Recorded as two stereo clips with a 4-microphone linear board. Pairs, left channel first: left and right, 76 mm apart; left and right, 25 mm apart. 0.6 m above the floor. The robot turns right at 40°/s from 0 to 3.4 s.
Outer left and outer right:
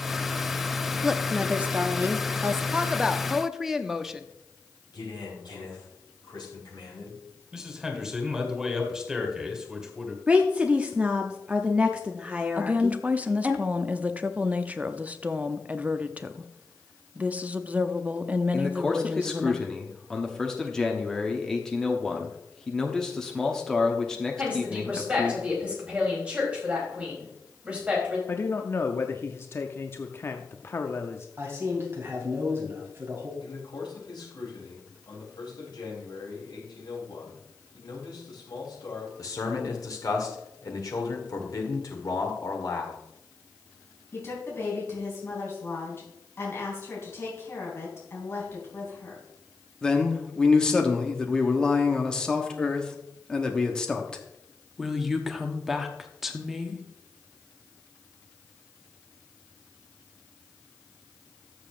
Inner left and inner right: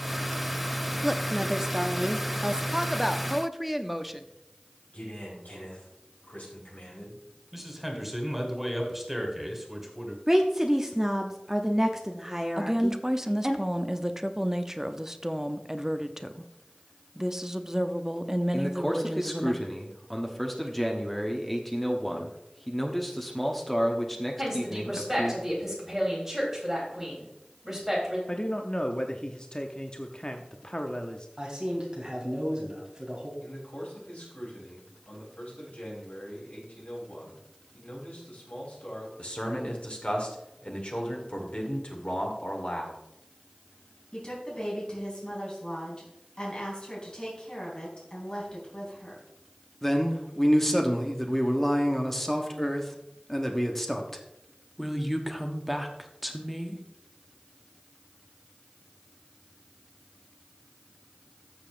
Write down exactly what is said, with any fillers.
Look, Mother Starling, let's talk about poetry in motion. Get in, Kenneth, Crispin commanded. Missus Henderson led the way up a staircase, which would have... Great city snobs are the next in the hierarchy. Again, twice in this and... poem is the triple nature of the storm adverted to. This is observable in many of the... In the course of his scrutiny, on the first of January, eighteen oh one, he noticed the small star which next Hence evening... Hence the deep respect appeared... of the Episcopalian Church for that queen. Respect... I do not know whether he has taken into account the parallelism. I seemed to have nose enough for the whole... In the course of his scrutiny, on the first of January, eighteen oh one, he noticed the small star... The sermon is discussed, and the children forbidden to romp or laugh. He took the baby to his mother's lodge, and asked her to take care of it, and left it with her. Then we knew suddenly that we were lying on a soft earth, and that we had stopped. Will you come back to me?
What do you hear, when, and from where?
1.0 s a woman speaking: 170° right, 0.7 m; by 2.6 s 110° right, 0.7 m
2.7 s a woman speaking: 15° right (ahead or behind), 0.6 m; by 4.3 s 5° right (ahead or behind), 0.6 m
4.9 s a man speaking: 75° left (ahead or behind), 5 m
7.5 s a man speaking: 10° right (ahead or behind), 2.0 m
10.3 s a woman speaking: 15° right (ahead or behind), 0.7 m
12.6 s a woman speaking: 20° right (ahead or behind), 0.6 m
18.5 s a man speaking: 10° left (ahead or behind), 1.0 m
24.4 s a woman speaking: 15° right (ahead or behind), 4 m
28.3 s a man speaking: 35° left (ahead or behind), 0.7 m
31.4 s a man speaking: 30° right (ahead or behind), 3.5 m
33.4 s a man speaking: 75° left (ahead or behind), 4 m
39.2 s a man speaking: 50° left (ahead or behind), 1.9 m
44.1 s a woman speaking: 35° left (ahead or behind), 4 m
49.8 s a man speaking: 10° left (ahead or behind), 1.2 m
54.8 s a woman speaking: 5° right (ahead or behind), 1.0 m